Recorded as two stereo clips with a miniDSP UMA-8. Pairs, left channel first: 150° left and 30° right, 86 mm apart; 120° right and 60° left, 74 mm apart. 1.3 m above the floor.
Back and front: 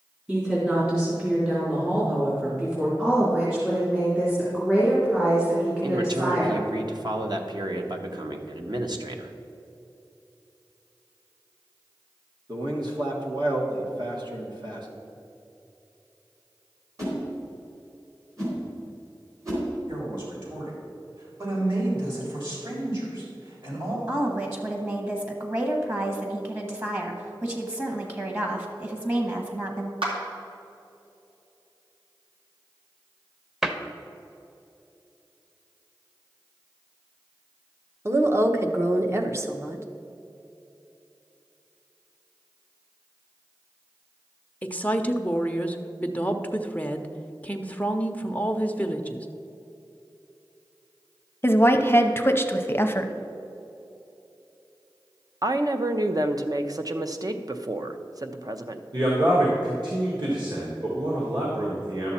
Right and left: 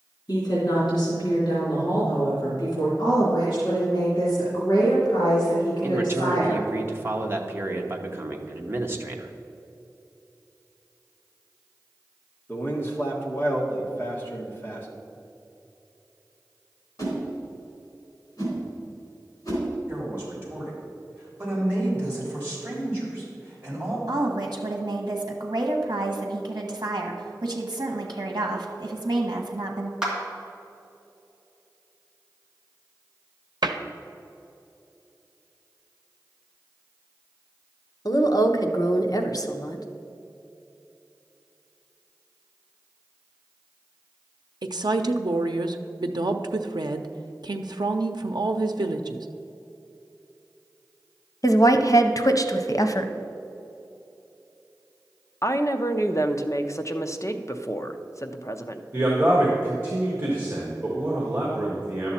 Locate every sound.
0.3 s a woman speaking: 95° right, 3.5 m
3.0 s a woman speaking: 100° right, 2.5 m
5.8 s a man speaking: 5° left, 1.0 m
12.5 s a man speaking: 60° right, 1.8 m
17.0 s a whoosh: 80° right, 3.5 m
19.9 s a man speaking: 5° right, 3.5 m
24.1 s a woman speaking: 30° left, 1.2 m
30.0 s a clap: 25° right, 2 m
33.6 s a cupboard door: 55° left, 0.7 m
38.0 s a woman speaking: 85° right, 0.9 m
44.6 s a woman speaking: 80° left, 0.6 m
51.4 s a woman speaking: 150° right, 0.7 m
55.4 s a woman speaking: 70° right, 0.6 m
58.9 s a man speaking: straight ahead, 1.6 m